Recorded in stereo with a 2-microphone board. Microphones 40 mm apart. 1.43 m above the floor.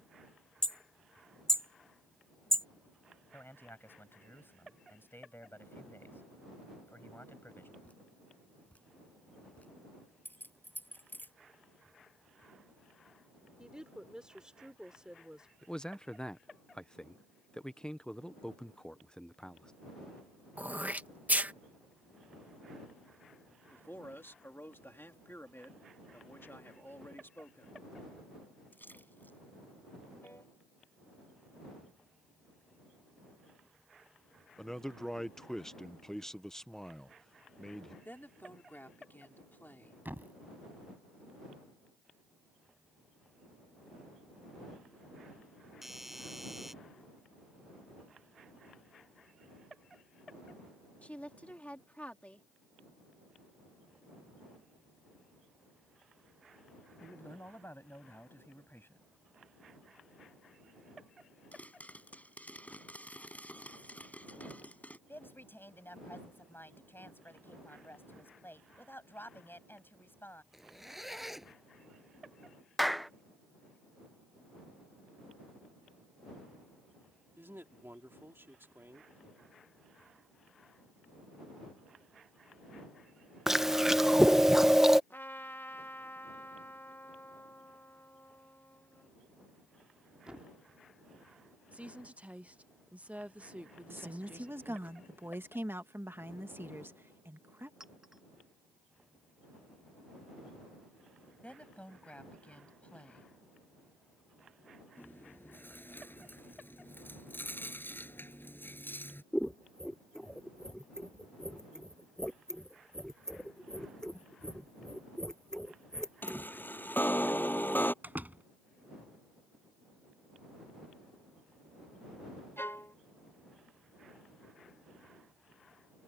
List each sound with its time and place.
0.6 s hammering: 15° left (ahead or behind)
3.3 s a man speaking: 70° left (ahead or behind)
7.8 s dripping: 35° left (ahead or behind)
10.2 s keys jangling: 55° left (ahead or behind)
13.6 s a woman speaking: 20° right (ahead or behind)
15.6 s a man speaking: 20° left (ahead or behind)
20.6 s throat clearing: 45° right (ahead or behind)
23.7 s a man speaking: 80° left
28.7 s a splash: 55° left (ahead or behind)
30.2 s a piano: 85° left
34.6 s a man speaking: 10° left (ahead or behind)
38.0 s a woman speaking: 55° left (ahead or behind)
40.0 s a thud: 55° right (ahead or behind)
45.8 s a doorbell: 10° right (ahead or behind)
51.0 s a woman speaking: 35° left (ahead or behind)
57.0 s a man speaking: 65° left (ahead or behind)
61.5 s a pop: 40° left (ahead or behind)
65.1 s a woman speaking: 65° left (ahead or behind)
70.5 s a zipper: 5° right (ahead or behind)
72.8 s a clap: 5° left (ahead or behind)
77.4 s a man speaking: 75° right (ahead or behind)
83.5 s chewing: 5° right (ahead or behind)
85.1 s a trumpet: 65° left (ahead or behind)
90.3 s a thud: 25° right (ahead or behind)
91.7 s a woman speaking: 40° right (ahead or behind)
93.9 s a woman speaking: 80° right
97.8 s a clink: 15° right (ahead or behind)
101.4 s a woman speaking: 30° left (ahead or behind)
105.0 s chewing: 65° left (ahead or behind)
109.3 s scissors: 15° left (ahead or behind)
116.2 s a chime: 60° left (ahead or behind)
118.0 s a door slam: 50° right (ahead or behind)
122.6 s a violin: 85° left